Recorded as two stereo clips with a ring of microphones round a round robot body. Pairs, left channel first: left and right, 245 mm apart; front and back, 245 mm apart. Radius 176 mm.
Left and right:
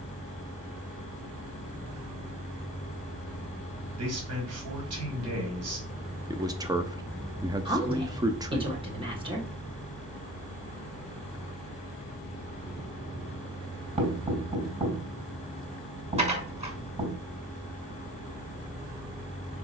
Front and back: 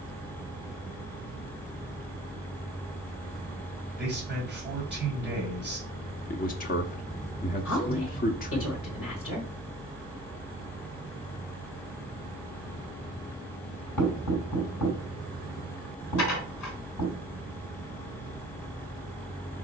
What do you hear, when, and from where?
4.0 s a man speaking: 95° right, 3.5 m
6.3 s a man speaking: 25° right, 0.7 m
7.7 s a woman speaking: 25° right, 1.8 m
14.0 s knocking: 25° right, 3.5 m
16.2 s dishes clattering: 25° right, 3 m